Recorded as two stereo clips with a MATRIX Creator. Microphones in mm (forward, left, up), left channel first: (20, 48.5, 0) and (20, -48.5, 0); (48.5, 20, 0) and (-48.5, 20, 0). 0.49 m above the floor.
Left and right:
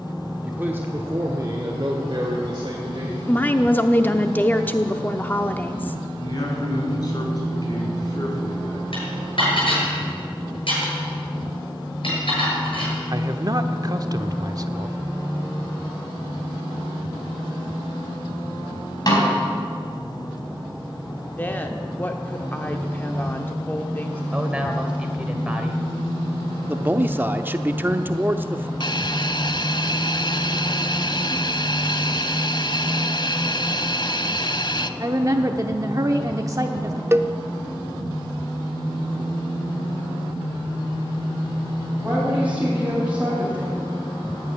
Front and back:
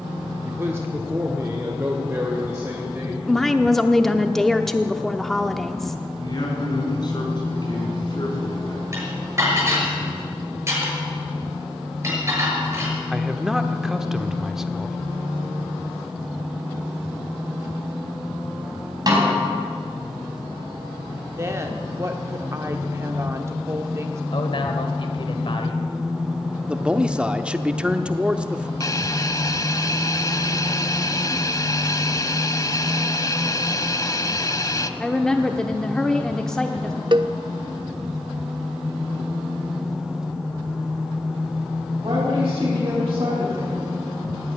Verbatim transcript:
He plays before me. I know that they are in the same game. Mine was only done a day or two before the holidays. In the afternoon, the service became fearfully late. I have not accustomed myself. Then, what could I depend on to hold things? Oh, thou most impudent body. The bony side should be turned towards the... I remembered that in the hurry and excitement of the... Why would he seek the other side of it?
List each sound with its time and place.
0.4 s a man speaking: 145° right, 1.3 m; by 3.2 s 120° right, 2.5 m
3.3 s a woman speaking: 80° left, 0.7 m
6.2 s a man speaking: 40° left, 4.5 m
8.9 s dishes clattering: 120° left, 6.5 m
13.1 s a man speaking: 100° right, 1.0 m
19.1 s a snare drum: 135° left, 4.5 m
21.4 s a woman speaking: 145° left, 0.8 m
24.3 s a man speaking: 10° right, 1.9 m
26.7 s a man speaking: 120° right, 0.7 m
28.8 s a hiss: 50° left, 0.7 m
35.0 s a woman speaking: 80° right, 0.8 m
37.1 s a cowbell: 150° right, 0.5 m
42.0 s a woman speaking: 165° right, 4.5 m